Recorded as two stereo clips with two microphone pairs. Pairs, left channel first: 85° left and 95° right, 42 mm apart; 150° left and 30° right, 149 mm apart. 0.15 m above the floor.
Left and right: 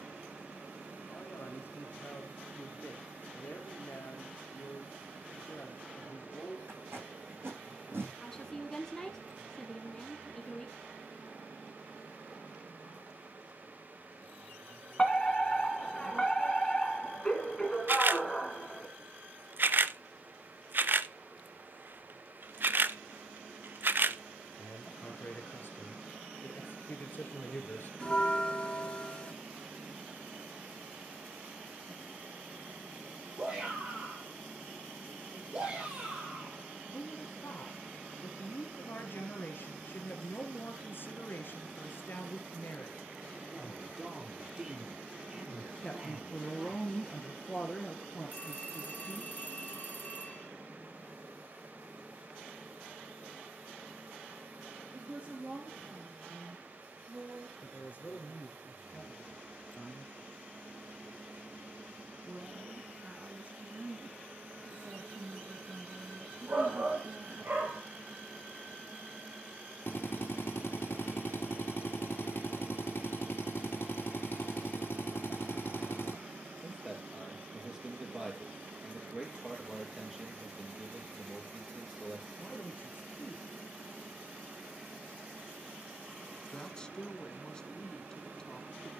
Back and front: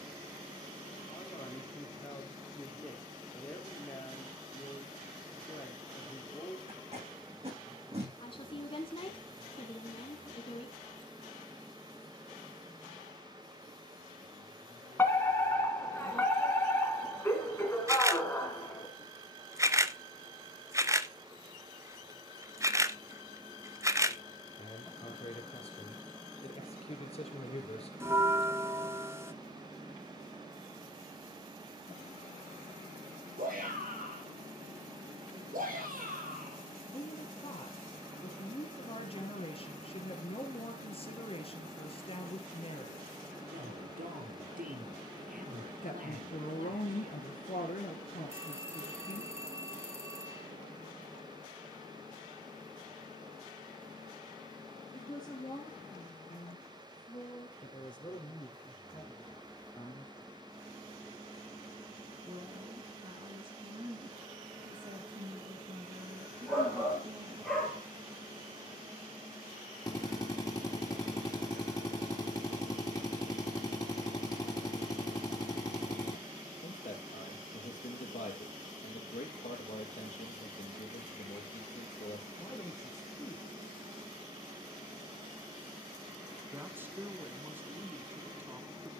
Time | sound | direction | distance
1.1 | a man speaking | 70° left | 3 m
6.7 | tape being pulled | 75° right | 9 m
8.2 | a woman speaking | 150° left | 1.3 m
15.0 | a fire alarm | 105° left | 2 m
17.9 | a camera shutter | 90° right | 0.6 m
24.6 | a man speaking | 110° left | 3 m
28.0 | a bell | 30° left | 0.8 m
33.4 | a shout | 50° right | 5.5 m
36.9 | a woman speaking | 105° left | 2.5 m
43.5 | a man speaking | 25° right | 4 m
45.8 | a woman speaking | 160° left | 3 m
48.3 | a phone ringing | 40° left | 2.5 m
54.9 | a woman speaking | 150° right | 3 m
57.6 | a man speaking | 100° left | 2.5 m
62.2 | a woman speaking | 60° right | 1.6 m
66.5 | a shout | 125° right | 2.5 m
69.9 | a drill | 85° left | 3.5 m
76.6 | a man speaking | 175° right | 4.5 m
82.4 | a man speaking | 90° left | 1.5 m
86.5 | a woman speaking | 30° left | 1.2 m